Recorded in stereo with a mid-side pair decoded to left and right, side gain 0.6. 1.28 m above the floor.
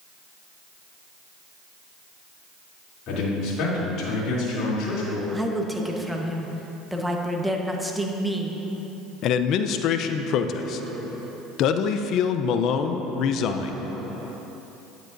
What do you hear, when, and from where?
3.1 s a man speaking: 65° left, 3 m
5.3 s a woman speaking: 5° right, 1.2 m
9.2 s a man speaking: 60° left, 0.6 m